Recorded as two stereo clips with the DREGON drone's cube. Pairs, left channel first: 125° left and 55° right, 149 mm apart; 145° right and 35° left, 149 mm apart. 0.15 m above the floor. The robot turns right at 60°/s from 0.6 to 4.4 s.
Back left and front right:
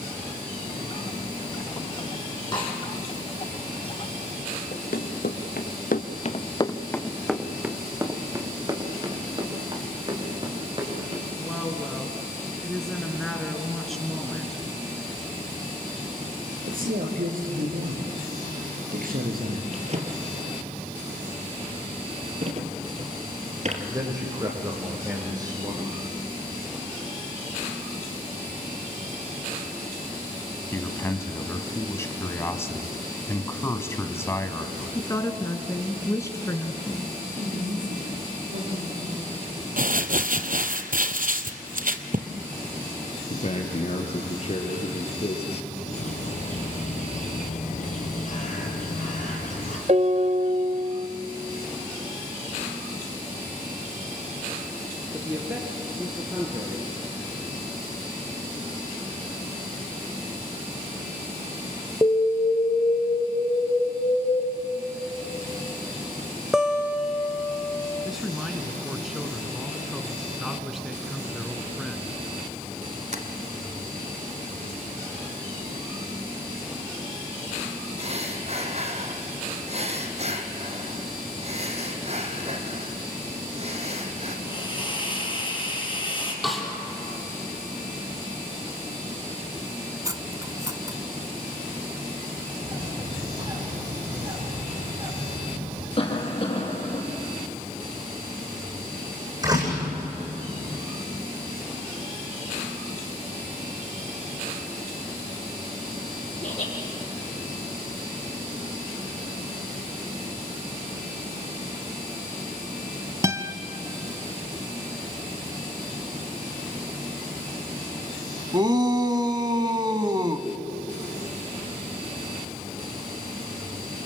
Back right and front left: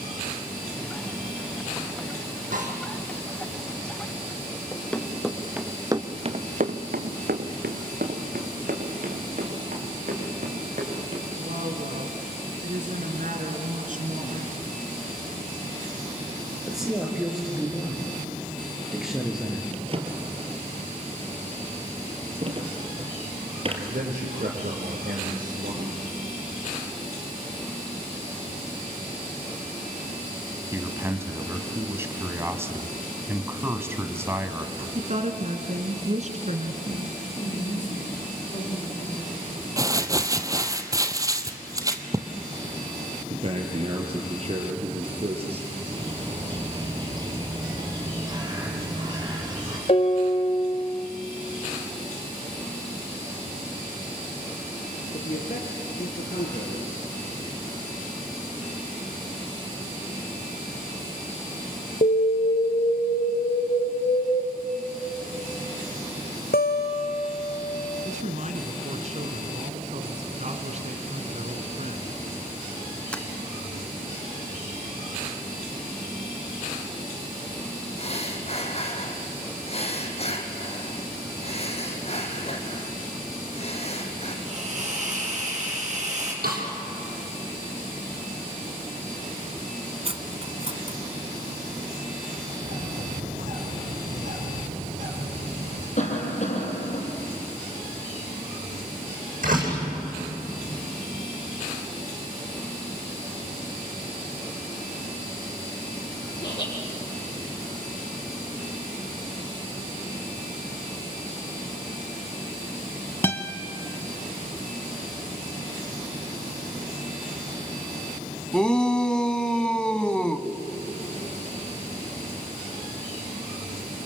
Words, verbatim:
Still appears to be done. It shows out. Then she crept up on hands and lungs. He repented of her foolish curiosity and cursed her desire. He thought of nothing, wished for nothing. The bag and arrow took the chair that didn't exist. The effect is the contrary. This reminded the poor children of all the troubles that doubtless they come to their old friend. Ooh!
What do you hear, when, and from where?
2.5 s a snare drum: 65° left, 4.5 m; by 2.8 s 80° left, 4.5 m
4.7 s running footsteps: 135° left, 2.5 m; by 11.3 s straight ahead, 7 m
11.4 s a woman speaking: 35° left, 3 m
16.7 s a man speaking: 55° right, 4 m
19.7 s a drawer: 15° right, 2.5 m
23.9 s a man speaking: 10° left, 6.5 m
30.7 s a man speaking: 80° left, 1.7 m
35.0 s a woman speaking: 55° left, 2.5 m
37.4 s a woman speaking: 85° right, 9 m
39.8 s crumpling: 35° right, 1.2 m
43.3 s a man speaking: 80° left, 4 m
45.7 s a bird: 95° left, 3 m
49.9 s a piano: 100° right, 1.1 m
55.1 s a man speaking: 135° right, 3 m
62.0 s an alarm: 165° right, 4.5 m
66.5 s a guitar: 140° right, 2 m
68.0 s a man speaking: 30° left, 2 m
73.1 s tapping: 65° right, 1.4 m
78.0 s breathing: 100° right, 2.0 m
84.5 s a hiss: 70° left, 6 m
86.4 s a snare drum: 35° left, 6.5 m
90.0 s cutlery clinking: 5° left, 1.0 m
92.6 s a bird: straight ahead, 5.5 m
96.0 s a cough: straight behind, 6 m
99.4 s a door slam: 5° left, 8.5 m
106.4 s laughter: 165° left, 4 m
113.2 s a guitar: 90° right, 1.6 m
118.5 s a shout: 70° right, 1.1 m